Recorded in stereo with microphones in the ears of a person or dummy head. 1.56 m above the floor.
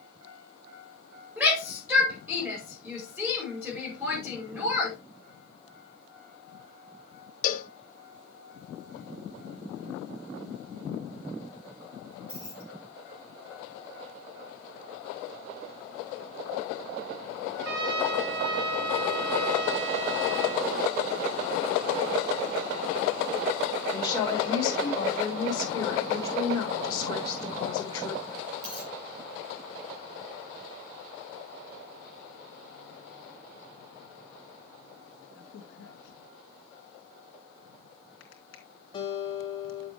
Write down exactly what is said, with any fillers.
Mister Penis, you seem to be pointing north. Shall at least be of every spirit which will not disgrace the cause of truth.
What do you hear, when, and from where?
1.4 s a shout: 10° right (ahead or behind), 5 m
7.4 s a cowbell: 50° left (ahead or behind), 1.4 m
12.3 s keys jangling: 60° right (ahead or behind), 2.5 m
17.5 s a trumpet: 70° right (ahead or behind), 1.8 m
23.9 s a woman speaking: 20° left (ahead or behind), 3.5 m
28.6 s a dropped coin: 40° right (ahead or behind), 5 m
35.3 s a crack: 75° left (ahead or behind), 3 m
38.9 s a guitar: 25° left (ahead or behind), 3 m